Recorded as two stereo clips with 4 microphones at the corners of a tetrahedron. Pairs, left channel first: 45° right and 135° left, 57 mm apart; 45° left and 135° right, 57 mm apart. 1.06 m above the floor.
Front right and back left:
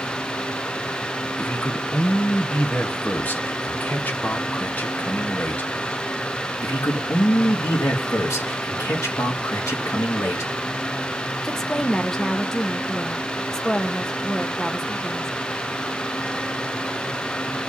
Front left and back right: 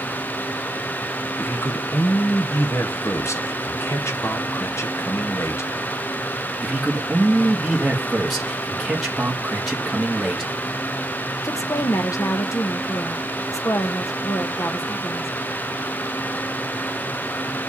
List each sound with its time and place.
1.4 s a man speaking: 10° left, 1.2 m
6.6 s a man speaking: 45° right, 2 m
11.4 s a woman speaking: 35° left, 1.1 m